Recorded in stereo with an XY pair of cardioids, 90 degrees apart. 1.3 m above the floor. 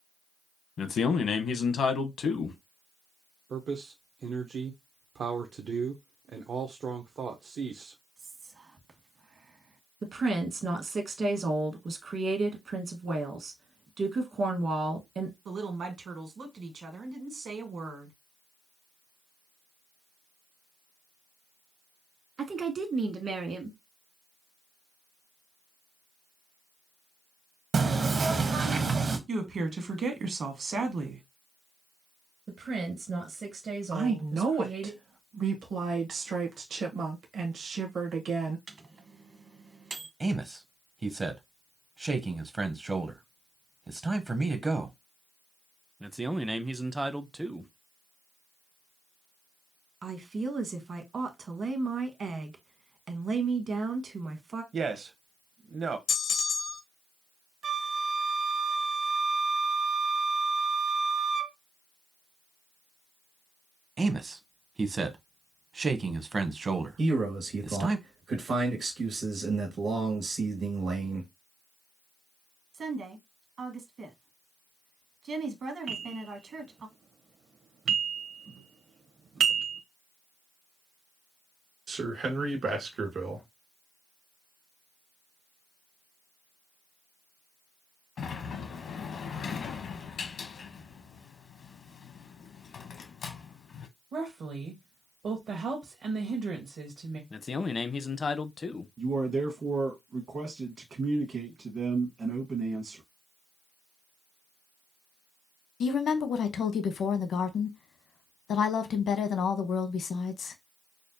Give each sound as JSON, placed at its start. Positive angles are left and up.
{"t": 0.8, "sound": "a man speaking", "azimuth_deg": 65, "distance_m": 0.7}
{"t": 3.5, "sound": "a man speaking", "azimuth_deg": -60, "distance_m": 0.6}
{"t": 8.2, "sound": "whispering", "azimuth_deg": -55, "distance_m": 1.2}
{"t": 10.0, "sound": "a woman speaking", "azimuth_deg": -55, "distance_m": 1.3}
{"t": 15.4, "sound": "a woman speaking", "azimuth_deg": -60, "distance_m": 1.5}
{"t": 22.4, "sound": "a woman speaking", "azimuth_deg": -55, "distance_m": 1.3}
{"t": 27.7, "sound": "knocking", "azimuth_deg": -55, "distance_m": 1.0}
{"t": 29.3, "sound": "a woman speaking", "azimuth_deg": -55, "distance_m": 1.3}
{"t": 32.5, "sound": "a woman speaking", "azimuth_deg": -60, "distance_m": 1.7}
{"t": 33.9, "sound": "a woman speaking", "azimuth_deg": -60, "distance_m": 1.0}
{"t": 38.7, "sound": "a microwave", "azimuth_deg": -45, "distance_m": 0.9}
{"t": 40.2, "sound": "a man speaking", "azimuth_deg": -30, "distance_m": 0.7}
{"t": 46.0, "sound": "a man speaking", "azimuth_deg": -10, "distance_m": 0.6}
{"t": 50.0, "sound": "a woman speaking", "azimuth_deg": -50, "distance_m": 1.1}
{"t": 54.7, "sound": "a man speaking", "azimuth_deg": -50, "distance_m": 0.9}
{"t": 56.1, "sound": "a bell", "azimuth_deg": 70, "distance_m": 0.6}
{"t": 57.6, "sound": "a flute", "azimuth_deg": -60, "distance_m": 0.5}
{"t": 64.0, "sound": "a man speaking", "azimuth_deg": -40, "distance_m": 0.8}
{"t": 67.0, "sound": "a man speaking", "azimuth_deg": -60, "distance_m": 1.6}
{"t": 72.7, "sound": "a woman speaking", "azimuth_deg": -55, "distance_m": 1.3}
{"t": 75.9, "sound": "a bell", "azimuth_deg": -55, "distance_m": 0.9}
{"t": 81.9, "sound": "a man speaking", "azimuth_deg": -55, "distance_m": 1.5}
{"t": 88.2, "sound": "a sliding door", "azimuth_deg": 65, "distance_m": 0.7}
{"t": 94.1, "sound": "a woman speaking", "azimuth_deg": -65, "distance_m": 1.1}
{"t": 97.3, "sound": "a man speaking", "azimuth_deg": 40, "distance_m": 0.6}
{"t": 99.0, "sound": "a man speaking", "azimuth_deg": -50, "distance_m": 1.1}
{"t": 105.8, "sound": "a woman speaking", "azimuth_deg": 70, "distance_m": 0.8}